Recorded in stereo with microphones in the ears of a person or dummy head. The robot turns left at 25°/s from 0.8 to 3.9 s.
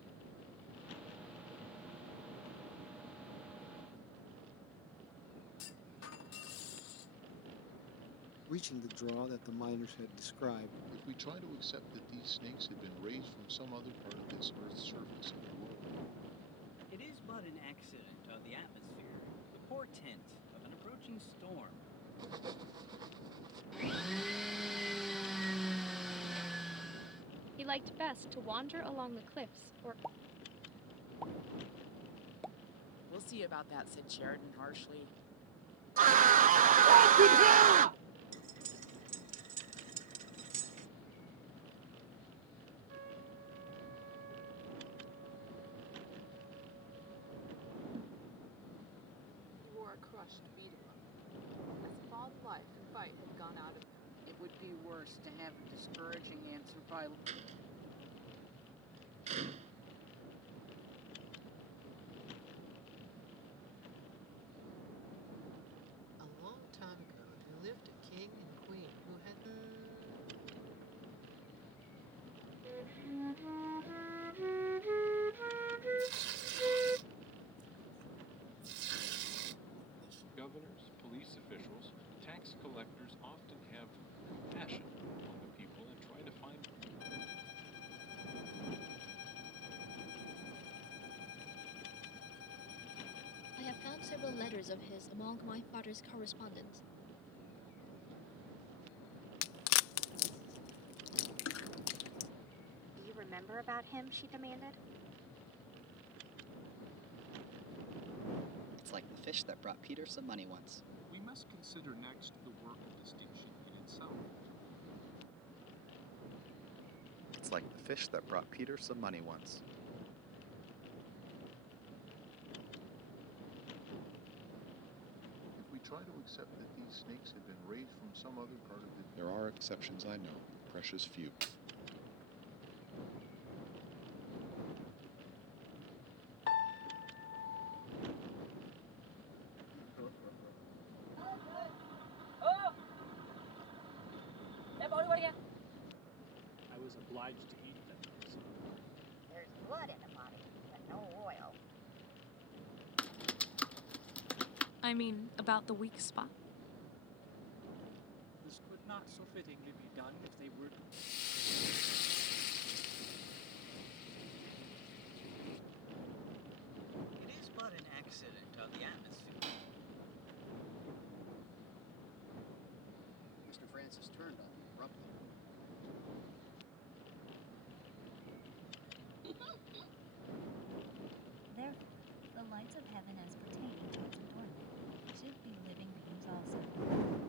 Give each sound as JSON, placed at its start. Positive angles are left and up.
{"t": 5.6, "sound": "a clunk", "side_deg": 80}
{"t": 8.5, "sound": "a man speaking", "side_deg": 70}
{"t": 10.9, "sound": "a man speaking", "side_deg": -25}
{"t": 16.9, "sound": "a man speaking", "side_deg": 35}
{"t": 22.2, "sound": "writing", "side_deg": -25}
{"t": 23.7, "sound": "a blender", "side_deg": -5}
{"t": 27.6, "sound": "a woman speaking", "side_deg": -5}
{"t": 30.0, "sound": "a pop", "side_deg": 5}
{"t": 33.1, "sound": "a woman speaking", "side_deg": 70}
{"t": 36.0, "sound": "a scream", "side_deg": -40}
{"t": 38.3, "sound": "cutlery clinking", "side_deg": -35}
{"t": 42.9, "sound": "a trumpet", "side_deg": -55}
{"t": 47.9, "sound": "a thud", "side_deg": -25}
{"t": 49.6, "sound": "a woman speaking", "side_deg": -20}
{"t": 54.3, "sound": "a woman speaking", "side_deg": -15}
{"t": 57.3, "sound": "a door slam", "side_deg": -40}
{"t": 66.2, "sound": "a woman speaking", "side_deg": -75}
{"t": 69.5, "sound": "a guitar", "side_deg": -55}
{"t": 72.7, "sound": "a flute", "side_deg": -10}
{"t": 76.0, "sound": "tearing paper", "side_deg": -65}
{"t": 80.4, "sound": "a man speaking", "side_deg": 5}
{"t": 87.0, "sound": "a violin", "side_deg": 80}
{"t": 93.6, "sound": "a woman speaking", "side_deg": 45}
{"t": 99.4, "sound": "a crack", "side_deg": 80}
{"t": 103.0, "sound": "a woman speaking", "side_deg": -15}
{"t": 108.8, "sound": "a man speaking", "side_deg": -45}
{"t": 111.1, "sound": "a man speaking", "side_deg": -25}
{"t": 117.3, "sound": "a man speaking", "side_deg": -45}
{"t": 125.6, "sound": "a man speaking", "side_deg": -25}
{"t": 129.2, "sound": "a man speaking", "side_deg": -40}
{"t": 131.4, "sound": "a clap", "side_deg": -55}
{"t": 136.5, "sound": "a piano", "side_deg": 55}
{"t": 139.6, "sound": "laughter", "side_deg": 80}
{"t": 141.2, "sound": "a shout", "side_deg": -30}
{"t": 146.7, "sound": "a man speaking", "side_deg": -20}
{"t": 149.3, "sound": "a woman speaking", "side_deg": -15}
{"t": 153.0, "sound": "typing on a keyboard", "side_deg": 5}
{"t": 154.8, "sound": "a woman speaking", "side_deg": 60}
{"t": 158.4, "sound": "a man speaking", "side_deg": -65}
{"t": 160.9, "sound": "frying", "side_deg": 50}
{"t": 167.2, "sound": "a man speaking", "side_deg": -85}
{"t": 169.4, "sound": "a door slam", "side_deg": -40}
{"t": 173.5, "sound": "a man speaking", "side_deg": 70}
{"t": 179.2, "sound": "a giggle", "side_deg": -35}
{"t": 181.5, "sound": "a woman speaking", "side_deg": -45}